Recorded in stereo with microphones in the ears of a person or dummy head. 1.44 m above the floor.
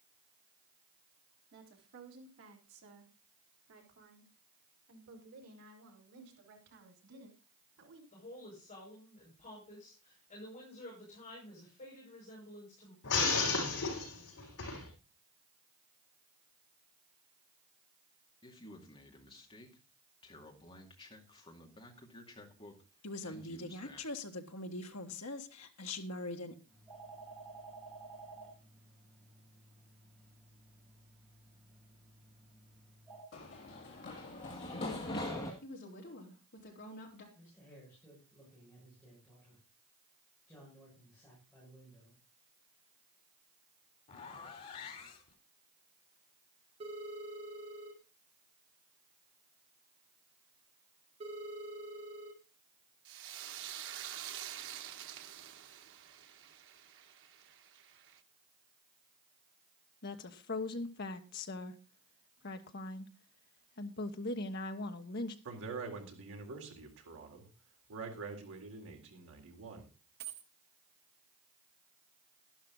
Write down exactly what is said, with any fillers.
That's a frozen fact, sir, cried Klein. And both Lydia and I want to lynch the reptile as did it, but we... The whole is solemn and pompous, and the Windsor of the time has a faded resemblance to... If you have made a mistake, tear a blank check from the back of your checkbook. She was a leading actress of the Comédie Française, and she married an... He was a widower with a grown-up daughter. Mister Hare stood looking at his dead daughter. John Norton sat by the window. That's a frozen fact, sir, cried Klein. And both Lydia and I want to lynch... From there I went to the University of Toronto, where I graduated in eighteen ninety-one.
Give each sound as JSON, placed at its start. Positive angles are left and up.
{"t": 1.5, "sound": "a woman speaking", "side_deg": -55, "distance_m": 3.5}
{"t": 8.1, "sound": "a woman speaking", "side_deg": 35, "distance_m": 8.0}
{"t": 13.0, "sound": "breaking glass", "side_deg": 70, "distance_m": 5.0}
{"t": 18.4, "sound": "a man speaking", "side_deg": 25, "distance_m": 2.5}
{"t": 23.0, "sound": "a woman speaking", "side_deg": 70, "distance_m": 1.6}
{"t": 26.7, "sound": "a phone ringing", "side_deg": 0, "distance_m": 7.0}
{"t": 33.3, "sound": "running footsteps", "side_deg": 45, "distance_m": 2.5}
{"t": 35.6, "sound": "a woman speaking", "side_deg": 55, "distance_m": 4.0}
{"t": 37.4, "sound": "a man speaking", "side_deg": 10, "distance_m": 7.0}
{"t": 44.1, "sound": "a zipper", "side_deg": 35, "distance_m": 1.5}
{"t": 46.8, "sound": "a phone ringing", "side_deg": -30, "distance_m": 3.0}
{"t": 53.0, "sound": "frying", "side_deg": -75, "distance_m": 1.2}
{"t": 60.0, "sound": "a woman speaking", "side_deg": 55, "distance_m": 1.2}
{"t": 65.5, "sound": "a man speaking", "side_deg": -65, "distance_m": 4.0}
{"t": 70.2, "sound": "a dropped coin", "side_deg": -45, "distance_m": 1.7}